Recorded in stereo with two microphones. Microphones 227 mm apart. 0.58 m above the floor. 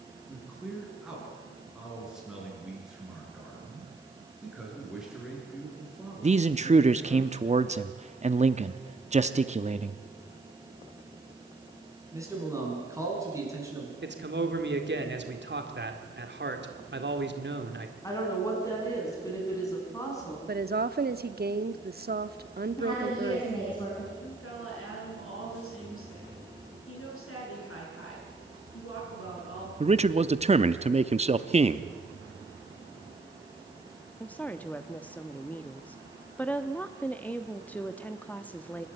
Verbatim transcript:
We cleared out foul-smelling weeds from our garden because we wished to raise beautiful flowers. These intruders came towards him and Lincoln, gesticulating. Mister Malone called to the attention of... It's come over me again as we talked that, at heart, I've always known I... I don't know what that is, but if it is a fossil... But as often as he gained the soft, unbroken earth... Richard was determined to make himself king. I'm sorry to have missed so many meetings, but I've not been able to attend classes lately.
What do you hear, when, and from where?
0.3 s a man speaking: 5° right (ahead or behind), 7 m
6.2 s a man speaking: 30° right (ahead or behind), 0.8 m
12.1 s a man speaking: 15° right (ahead or behind), 6 m
14.0 s a man speaking: 50° right (ahead or behind), 2 m
18.0 s a woman speaking: 15° left (ahead or behind), 6 m
20.5 s a woman speaking: 45° right (ahead or behind), 0.9 m
22.8 s a woman speaking: 20° left (ahead or behind), 5 m
24.2 s a woman speaking: 65° left (ahead or behind), 9 m
29.8 s a man speaking: 30° right (ahead or behind), 0.7 m
34.2 s a woman speaking: 5° left (ahead or behind), 0.9 m